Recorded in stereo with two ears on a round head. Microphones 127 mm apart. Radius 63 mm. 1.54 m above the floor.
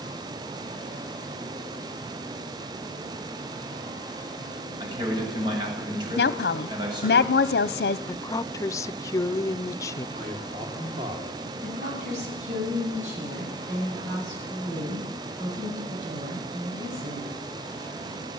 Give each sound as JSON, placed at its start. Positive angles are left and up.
{"t": 4.8, "sound": "a man speaking", "side_deg": -30, "distance_m": 8.5}
{"t": 6.2, "sound": "a woman speaking", "side_deg": 75, "distance_m": 0.8}
{"t": 8.1, "sound": "a woman speaking", "side_deg": 20, "distance_m": 0.7}
{"t": 10.2, "sound": "a man speaking", "side_deg": -45, "distance_m": 5.5}
{"t": 11.6, "sound": "a woman speaking", "side_deg": -55, "distance_m": 9.5}